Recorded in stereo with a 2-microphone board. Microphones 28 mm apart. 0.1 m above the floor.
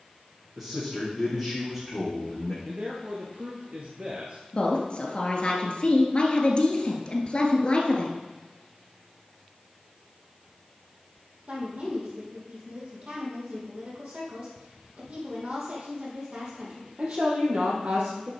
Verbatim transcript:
The sister did as she was told, and And therefore the proof is this. Both, so far as I can see, might have a decent and pleasant life of it. Simultaneously with these moves and counter-moves in political circles, the people in all sections of this vast country. And shall you not ask the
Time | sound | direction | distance
0.6 | a man speaking | 5° left (ahead or behind) | 3.5 m
2.6 | a man speaking | 40° right (ahead or behind) | 1.6 m
4.5 | a woman speaking | 40° left (ahead or behind) | 1.7 m
11.5 | a woman speaking | 55° right (ahead or behind) | 3.5 m
17.0 | a woman speaking | 55° right (ahead or behind) | 3 m